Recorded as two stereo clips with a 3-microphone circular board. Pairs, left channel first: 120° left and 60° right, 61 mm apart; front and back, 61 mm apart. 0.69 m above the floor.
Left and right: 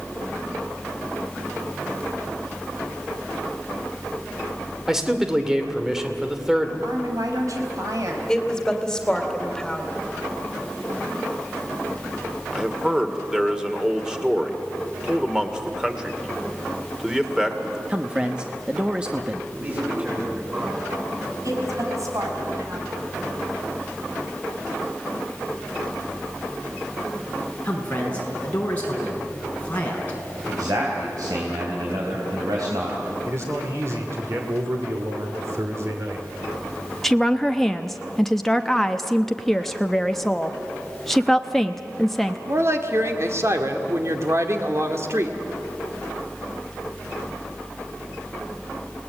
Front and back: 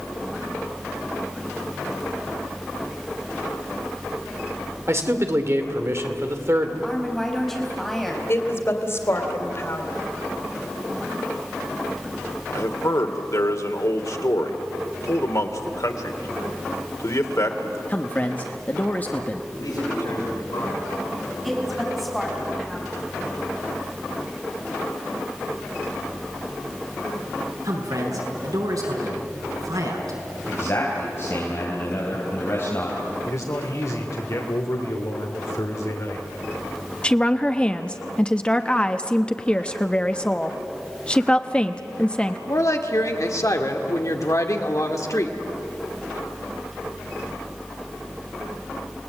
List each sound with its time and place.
4.9 s a man speaking: 140° right, 2.5 m
6.8 s a woman speaking: 90° right, 4.5 m
8.3 s a woman speaking: 40° left, 2.5 m
12.5 s a man speaking: 20° left, 2 m
17.9 s a man speaking: 5° right, 1.1 m
19.5 s a man speaking: straight ahead, 8.5 m
21.4 s a woman speaking: 90° right, 5.5 m
27.6 s a man speaking: 175° right, 6 m
30.5 s a man speaking: 45° right, 4 m
33.2 s a man speaking: 25° right, 2.5 m
37.0 s a woman speaking: 40° left, 0.9 m
42.5 s a woman speaking: 25° right, 2 m